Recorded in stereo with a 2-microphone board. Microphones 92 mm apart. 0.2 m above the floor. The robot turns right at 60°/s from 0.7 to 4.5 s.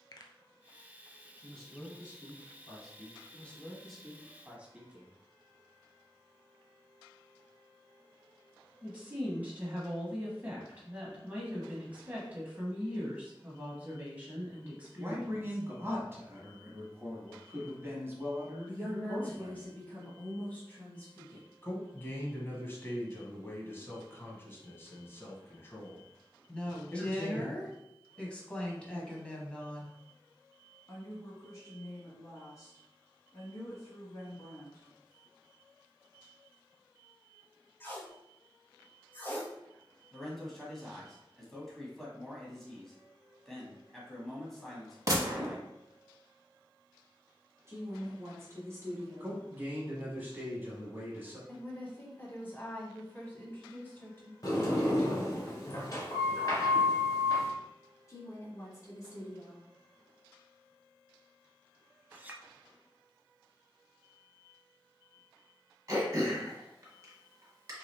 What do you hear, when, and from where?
0.1 s a pop: 45° left (ahead or behind), 0.5 m
1.4 s a man speaking: 5° right, 1.5 m; by 3.2 s 105° left, 1.5 m
3.3 s a man speaking: 15° left (ahead or behind), 1.1 m; by 5.2 s 15° right (ahead or behind), 1.1 m
8.8 s a woman speaking: 15° right (ahead or behind), 1.0 m
15.0 s a man speaking: 25° right (ahead or behind), 1.2 m
18.7 s a woman speaking: 15° left (ahead or behind), 1.5 m
21.6 s a man speaking: 25° left (ahead or behind), 1.1 m
26.5 s a woman speaking: 15° left (ahead or behind), 1.0 m
30.9 s a woman speaking: 40° left (ahead or behind), 1.5 m
37.8 s tape being pulled: 25° left (ahead or behind), 1.2 m
40.1 s a man speaking: 5° left (ahead or behind), 1.3 m
45.1 s a gunshot: 35° right (ahead or behind), 0.8 m
47.7 s a woman speaking: 30° right (ahead or behind), 1.4 m
49.2 s a man speaking: 20° right (ahead or behind), 1.3 m
51.5 s a woman speaking: 20° left (ahead or behind), 1.2 m
54.4 s a sliding door: 45° left (ahead or behind), 1.9 m
58.1 s a woman speaking: 35° left (ahead or behind), 1.7 m
62.1 s a clink: 20° right (ahead or behind), 0.6 m
65.9 s throat clearing: 40° right (ahead or behind), 1.4 m